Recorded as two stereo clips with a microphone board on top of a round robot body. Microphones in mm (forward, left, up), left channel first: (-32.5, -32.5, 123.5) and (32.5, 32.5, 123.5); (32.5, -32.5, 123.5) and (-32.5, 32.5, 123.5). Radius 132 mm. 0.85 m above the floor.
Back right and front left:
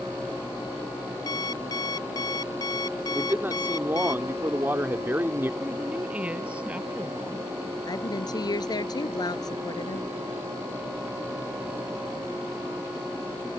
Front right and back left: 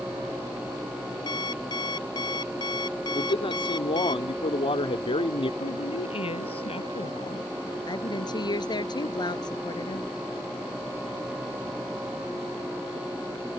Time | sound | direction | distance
1.3 | an alarm clock | 85° right | ?
3.1 | a man speaking | 25° right | ?
5.6 | a woman speaking | 30° right | ?
7.9 | a woman speaking | 90° right | ?